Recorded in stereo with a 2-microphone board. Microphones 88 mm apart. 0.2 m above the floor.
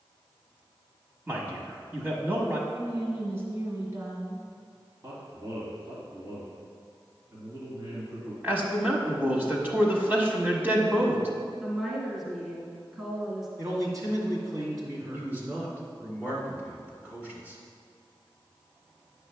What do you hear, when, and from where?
1.3 s a man speaking: 25° right (ahead or behind), 1.1 m
2.7 s a woman speaking: 30° right (ahead or behind), 2.0 m
5.0 s a man speaking: 35° right (ahead or behind), 1.8 m
8.4 s a man speaking: 20° right (ahead or behind), 1.1 m
11.6 s a woman speaking: 10° right (ahead or behind), 1.5 m
13.6 s a man speaking: 40° right (ahead or behind), 1.9 m
15.1 s a man speaking: 20° right (ahead or behind), 2.0 m